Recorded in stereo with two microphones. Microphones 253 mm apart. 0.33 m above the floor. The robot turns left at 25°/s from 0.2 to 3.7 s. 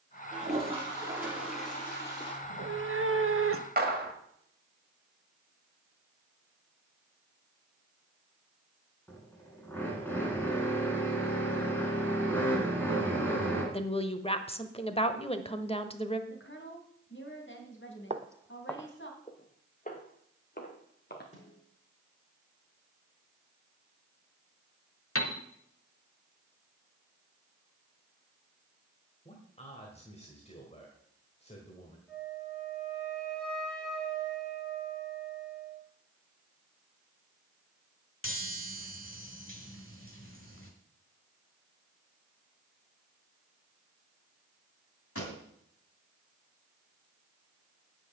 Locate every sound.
0.3 s a toilet flushing: 150° right, 4 m; by 2.3 s 160° left, 4 m
2.4 s a cat meowing: 60° right, 0.7 m; by 3.7 s 90° right, 0.7 m
3.8 s a clap: 40° right (ahead or behind), 1.6 m
9.1 s a drill: 10° left (ahead or behind), 3 m
13.7 s a woman speaking: 25° left (ahead or behind), 1.0 m
16.3 s a woman speaking: 50° left (ahead or behind), 2.5 m
18.1 s footsteps: 25° right (ahead or behind), 0.6 m; by 21.2 s 40° left (ahead or behind), 2.5 m
21.3 s a snare drum: 30° left (ahead or behind), 4.5 m
25.1 s a piano: 60° left (ahead or behind), 1.1 m
29.2 s a man speaking: 25° left (ahead or behind), 1.8 m
32.1 s a flute: centre (ahead or behind), 4 m
38.2 s a chime: 55° left (ahead or behind), 1.8 m
45.1 s a pop: 65° left (ahead or behind), 2.5 m